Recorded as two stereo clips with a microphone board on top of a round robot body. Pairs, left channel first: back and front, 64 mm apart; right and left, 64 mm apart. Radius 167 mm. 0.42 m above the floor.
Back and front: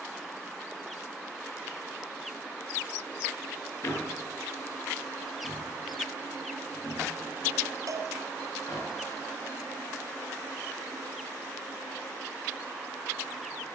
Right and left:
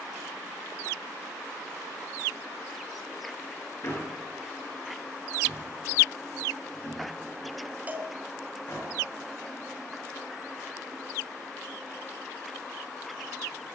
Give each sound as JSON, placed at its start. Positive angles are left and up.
{"t": 3.8, "sound": "a man speaking", "azimuth_deg": -135, "distance_m": 9.5}
{"t": 7.9, "sound": "a cowbell", "azimuth_deg": 25, "distance_m": 3.0}